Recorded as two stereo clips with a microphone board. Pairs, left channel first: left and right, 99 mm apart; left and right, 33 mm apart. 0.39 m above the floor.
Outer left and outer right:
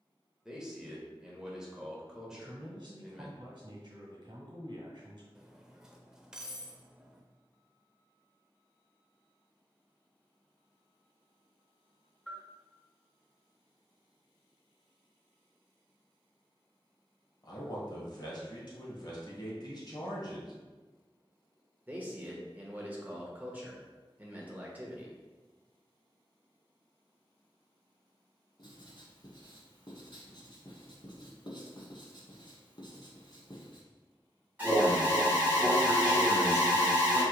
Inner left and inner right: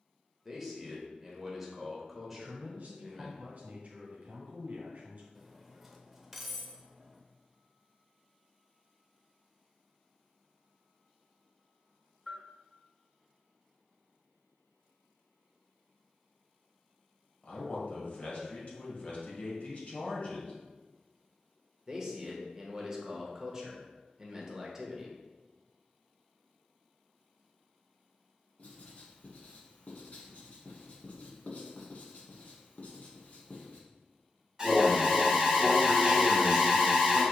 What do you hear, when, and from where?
0.5 s a man speaking: 5° right (ahead or behind), 1.1 m
2.3 s a man speaking: 55° right (ahead or behind), 1.7 m
5.3 s cutlery clinking: 10° right (ahead or behind), 0.5 m
12.3 s a bell: 10° left (ahead or behind), 1.4 m
17.4 s a man speaking: 50° left (ahead or behind), 1.4 m
21.9 s a man speaking: 20° right (ahead or behind), 0.8 m
28.6 s writing: 55° left (ahead or behind), 1.1 m
34.6 s an alarm: 15° right (ahead or behind), 1.7 m